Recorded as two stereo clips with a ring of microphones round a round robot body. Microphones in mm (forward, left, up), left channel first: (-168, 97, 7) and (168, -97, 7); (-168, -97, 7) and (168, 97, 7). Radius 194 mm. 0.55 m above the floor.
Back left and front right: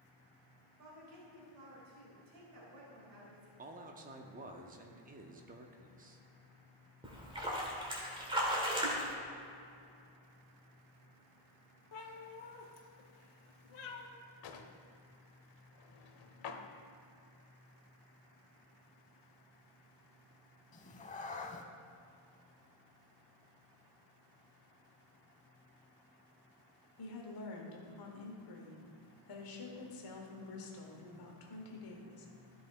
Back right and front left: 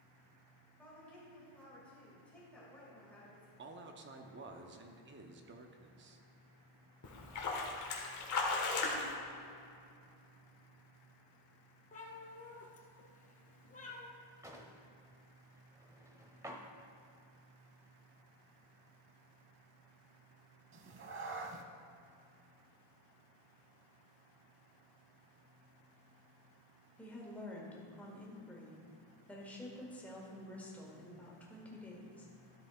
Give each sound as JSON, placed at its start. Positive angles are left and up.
{"t": 0.8, "sound": "a woman speaking", "azimuth_deg": -65, "distance_m": 3.0}
{"t": 3.6, "sound": "a man speaking", "azimuth_deg": 15, "distance_m": 0.7}
{"t": 7.0, "sound": "a splash", "azimuth_deg": -105, "distance_m": 1.5}
{"t": 11.9, "sound": "a cat meowing", "azimuth_deg": 140, "distance_m": 1.4}
{"t": 14.4, "sound": "a drawer", "azimuth_deg": 110, "distance_m": 0.8}
{"t": 20.7, "sound": "a cat meowing", "azimuth_deg": 85, "distance_m": 0.5}
{"t": 27.0, "sound": "a woman speaking", "azimuth_deg": 125, "distance_m": 1.8}